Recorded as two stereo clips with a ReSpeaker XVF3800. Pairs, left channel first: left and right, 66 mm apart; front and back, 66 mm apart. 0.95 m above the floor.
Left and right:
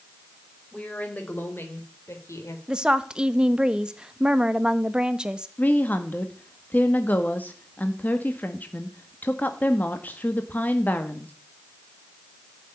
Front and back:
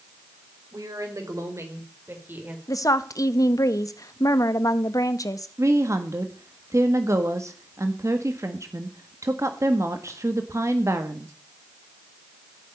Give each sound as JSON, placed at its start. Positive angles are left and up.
{"t": 0.7, "sound": "a woman speaking", "azimuth_deg": 160, "distance_m": 4.0}
{"t": 2.7, "sound": "a woman speaking", "azimuth_deg": -15, "distance_m": 1.1}
{"t": 5.6, "sound": "a woman speaking", "azimuth_deg": 150, "distance_m": 1.6}